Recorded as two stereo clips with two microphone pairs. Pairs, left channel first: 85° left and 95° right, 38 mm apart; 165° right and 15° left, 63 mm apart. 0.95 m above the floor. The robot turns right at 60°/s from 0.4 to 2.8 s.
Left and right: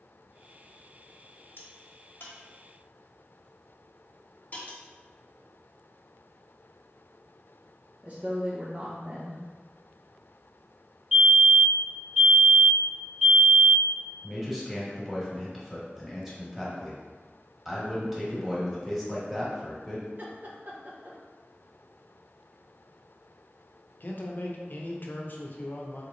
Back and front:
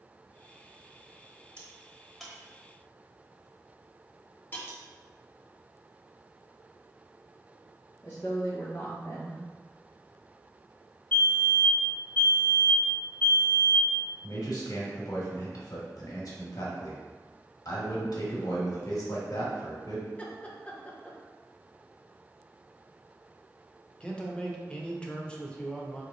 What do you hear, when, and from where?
1.6 s a crack: 65° left, 0.9 m; by 4.8 s 135° left, 0.9 m
8.0 s a woman speaking: 120° right, 0.8 m
11.1 s a fire alarm: 150° right, 1.2 m
14.2 s a man speaking: 175° right, 1.4 m
20.2 s laughter: 100° right, 0.9 m
24.0 s a man speaking: 120° left, 0.7 m